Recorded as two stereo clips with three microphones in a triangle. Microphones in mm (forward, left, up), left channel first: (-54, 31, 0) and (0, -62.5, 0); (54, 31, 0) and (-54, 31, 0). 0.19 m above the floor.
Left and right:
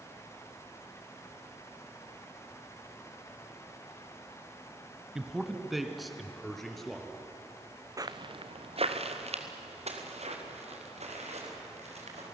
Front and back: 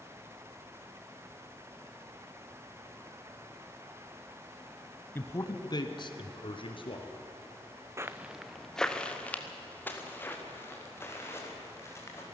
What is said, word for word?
Important dates in Pershing's life.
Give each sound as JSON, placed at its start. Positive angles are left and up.
{"t": 5.2, "sound": "a man speaking", "azimuth_deg": 15, "distance_m": 1.2}
{"t": 8.0, "sound": "footsteps", "azimuth_deg": -120, "distance_m": 1.0}